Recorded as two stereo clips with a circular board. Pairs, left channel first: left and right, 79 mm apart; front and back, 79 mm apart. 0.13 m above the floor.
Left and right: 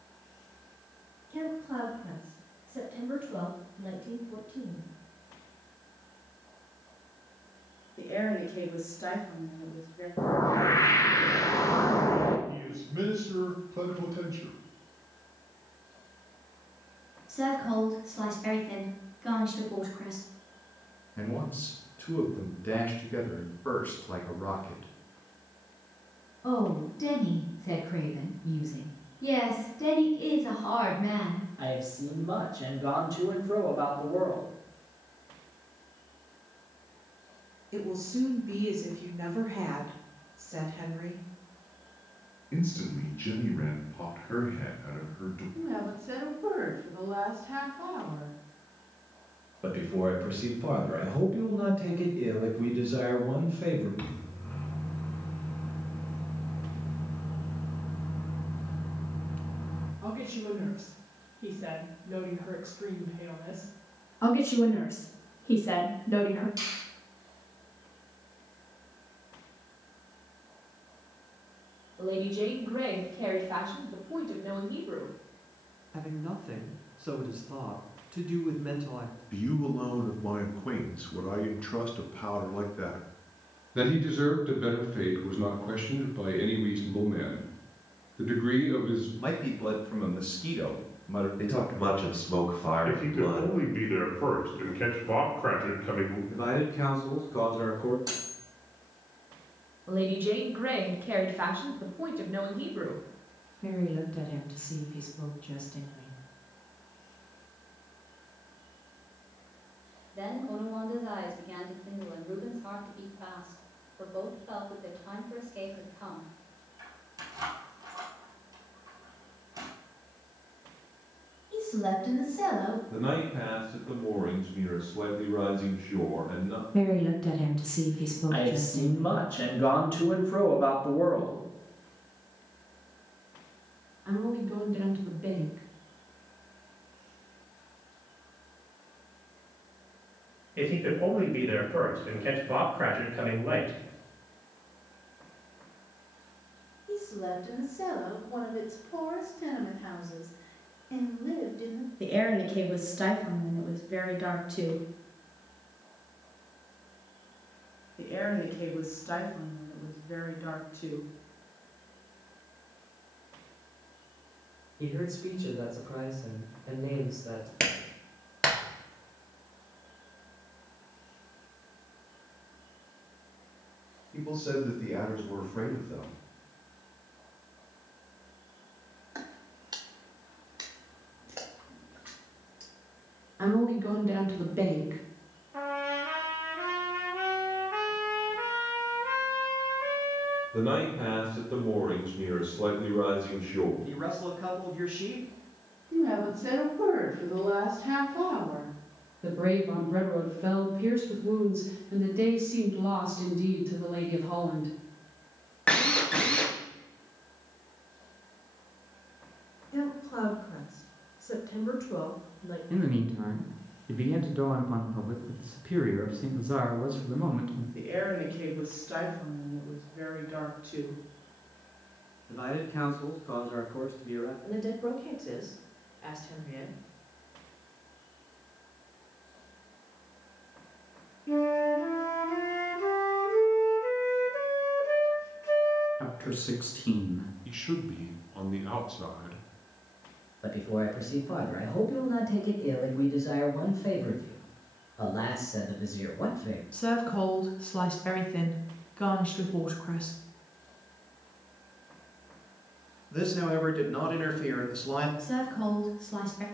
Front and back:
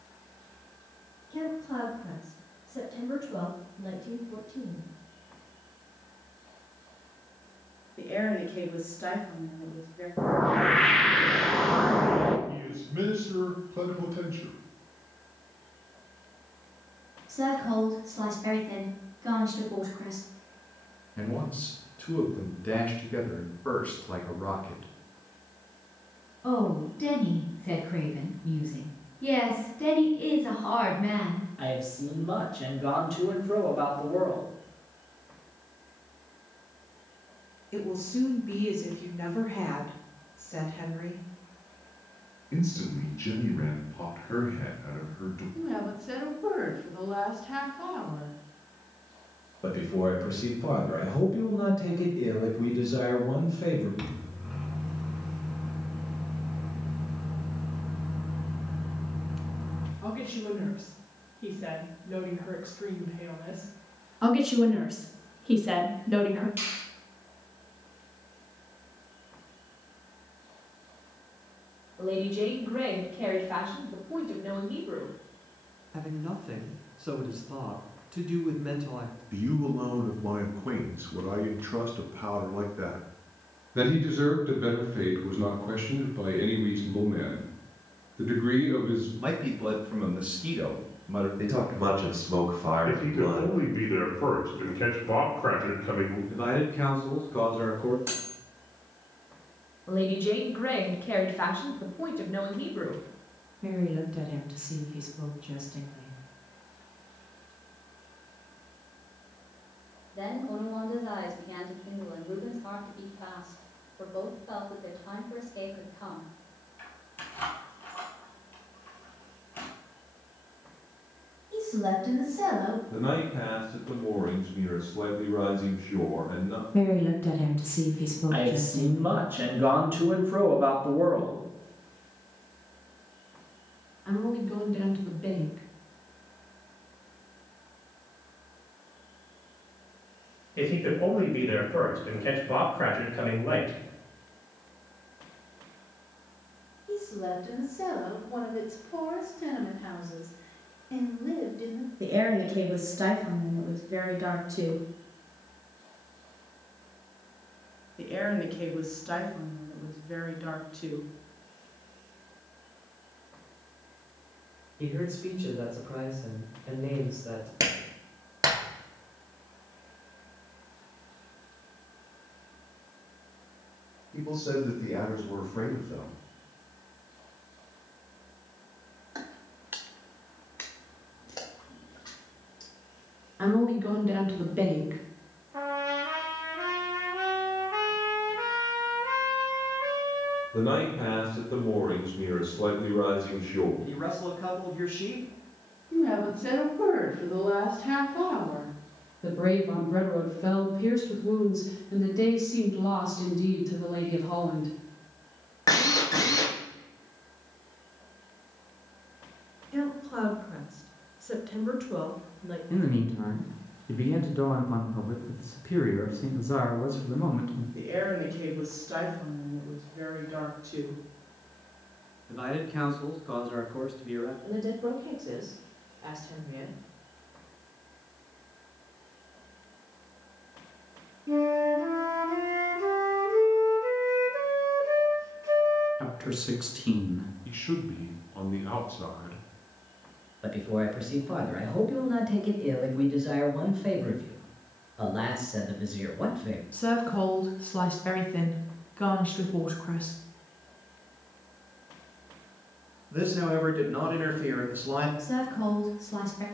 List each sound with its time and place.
1.3 s a woman speaking: 25° right, 3.5 m
8.0 s a woman speaking: 55° left, 1.6 m
10.2 s a whoosh: 85° left, 0.7 m
12.5 s a man speaking: 130° right, 3 m
17.3 s a woman speaking: 170° right, 2.5 m
21.2 s a man speaking: 50° left, 1.4 m
26.4 s a woman speaking: 65° left, 2 m
31.6 s a man speaking: 85° right, 2.5 m
37.7 s a woman speaking: 50° right, 2 m
42.5 s a man speaking: 35° left, 2.0 m
45.5 s a woman speaking: 95° right, 1.6 m
49.6 s a man speaking: 30° right, 2.5 m
54.0 s a microwave: 90° left, 0.8 m
60.0 s a woman speaking: 55° right, 2.5 m
64.2 s a woman speaking: 100° left, 1.2 m
66.6 s a finger snap: 120° right, 2.5 m
72.0 s a woman speaking: 110° right, 3 m
75.9 s a man speaking: 125° right, 1.3 m
79.3 s a man speaking: 155° left, 1.2 m
83.8 s a man speaking: 150° right, 1.8 m
89.2 s a man speaking: 135° left, 1.1 m
91.4 s a man speaking: 150° left, 2 m
92.8 s a man speaking: 20° left, 2.5 m
96.3 s a man speaking: 55° left, 1.8 m
98.1 s cutlery clinking: 125° right, 3 m
99.9 s a woman speaking: 45° right, 1.4 m
103.6 s a woman speaking: 130° left, 1.4 m
110.1 s a woman speaking: 30° right, 3.5 m
116.8 s keys jangling: 60° right, 1.7 m
121.5 s a woman speaking: 155° left, 2 m
122.9 s a man speaking: 15° right, 1.8 m
126.7 s a woman speaking: 10° left, 1.2 m
128.3 s a man speaking: 145° left, 1.3 m
134.1 s a woman speaking: 60° right, 1.7 m
140.6 s a man speaking: 35° right, 3 m
146.9 s a woman speaking: 45° left, 2.0 m
152.0 s a woman speaking: 165° right, 2.0 m
158.0 s a woman speaking: 75° left, 1.5 m
164.8 s a man speaking: 115° right, 3 m
167.6 s a clap: 170° left, 1.6 m
174.1 s a man speaking: 15° left, 2.5 m
179.2 s footsteps: 140° right, 1.2 m; by 182.7 s 20° right, 2.5 m
183.4 s a woman speaking: 125° right, 1.6 m
185.5 s a trumpet: 140° right, 1.1 m
190.5 s a man speaking: 25° right, 3 m
193.8 s a man speaking: 35° right, 1.3 m
195.9 s a woman speaking: 65° right, 2.5 m
199.2 s a woman speaking: 35° right, 2 m
205.7 s a drill: 15° left, 0.9 m
209.7 s a woman speaking: 90° left, 1.6 m
212.7 s a man speaking: 30° right, 1.3 m
217.8 s a woman speaking: 155° right, 2.5 m
222.3 s a man speaking: 90° left, 1.2 m
224.4 s a woman speaking: straight behind, 2.5 m
231.3 s a flute: 140° left, 0.9 m
236.0 s a man speaking: 110° left, 1.2 m
237.4 s a man speaking: 20° right, 1.2 m
240.4 s a man speaking: 100° left, 1.6 m
246.7 s a woman speaking: 40° left, 1.1 m
253.1 s a man speaking: 160° left, 1.3 m
255.2 s a woman speaking: 10° left, 2.0 m